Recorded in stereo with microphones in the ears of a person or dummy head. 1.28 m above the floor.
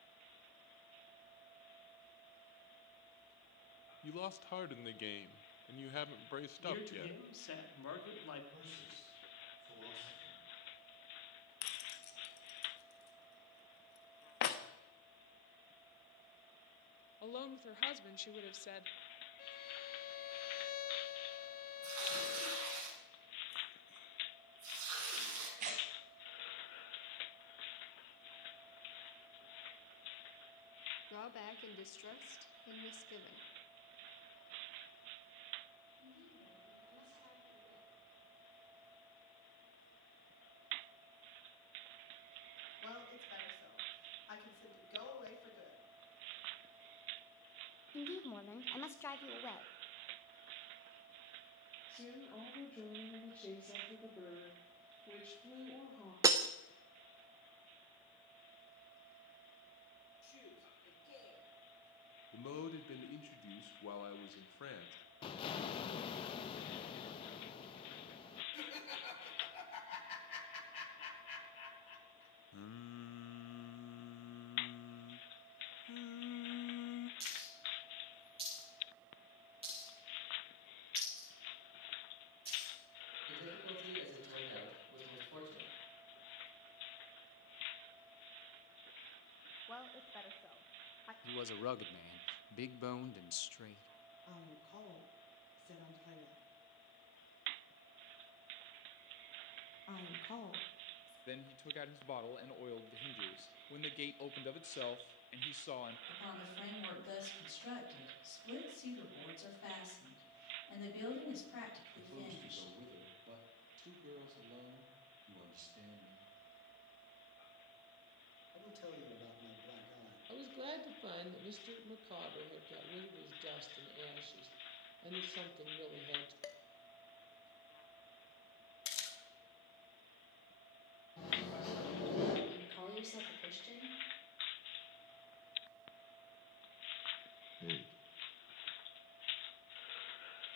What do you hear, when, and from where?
4.0 s a man speaking: 45° left (ahead or behind), 0.6 m
6.6 s a man speaking: 75° left (ahead or behind), 2.5 m
8.5 s a man speaking: 45° right (ahead or behind), 7.5 m
11.6 s keys jangling: 50° left (ahead or behind), 1.2 m
17.2 s a woman speaking: 40° left (ahead or behind), 0.6 m
19.4 s a violin: 35° left (ahead or behind), 0.8 m
21.8 s tearing paper: 80° right, 4 m
25.6 s tearing paper: 40° right (ahead or behind), 1.7 m
31.1 s a woman speaking: 60° left (ahead or behind), 1.3 m
36.0 s a woman speaking: 35° right (ahead or behind), 6.5 m
42.8 s a woman speaking: 75° left (ahead or behind), 6.5 m
47.9 s a woman speaking: 10° left (ahead or behind), 0.9 m
51.9 s a woman speaking: 10° left (ahead or behind), 3 m
56.2 s breaking glass: 20° right (ahead or behind), 0.6 m
60.2 s a man speaking: 70° left (ahead or behind), 10 m
62.3 s a man speaking: 65° left (ahead or behind), 1.3 m
65.2 s an explosion: 25° left (ahead or behind), 1.0 m
68.5 s laughter: 35° left (ahead or behind), 9.5 m
72.5 s singing: 65° left (ahead or behind), 0.6 m
77.2 s a dropped coin: 30° right (ahead or behind), 8 m
83.3 s a man speaking: 70° right (ahead or behind), 8 m
89.7 s a woman speaking: centre (ahead or behind), 1.0 m
91.2 s a man speaking: 75° left (ahead or behind), 0.6 m
94.2 s a woman speaking: 55° left (ahead or behind), 8.5 m
99.9 s a woman speaking: 35° left (ahead or behind), 1.5 m
101.3 s a man speaking: 35° left (ahead or behind), 0.6 m
106.1 s a woman speaking: 75° left (ahead or behind), 8 m
112.0 s a man speaking: 40° right (ahead or behind), 3.5 m
118.5 s a man speaking: 85° left, 5.5 m
120.3 s a woman speaking: 25° right (ahead or behind), 2.0 m
126.4 s dishes clattering: 15° left (ahead or behind), 0.6 m
128.8 s a camera shutter: 85° left, 3 m
131.2 s a microwave: 25° left (ahead or behind), 7 m
132.5 s a woman speaking: 15° left (ahead or behind), 5.5 m
137.6 s a man speaking: 5° left (ahead or behind), 0.6 m